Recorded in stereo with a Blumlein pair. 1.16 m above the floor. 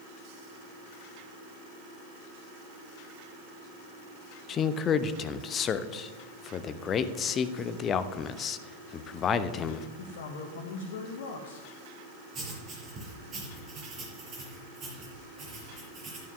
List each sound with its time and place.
4.5 s a man speaking: 25° left, 0.9 m
10.0 s a man speaking: 55° left, 1.4 m
12.3 s writing: 30° right, 6 m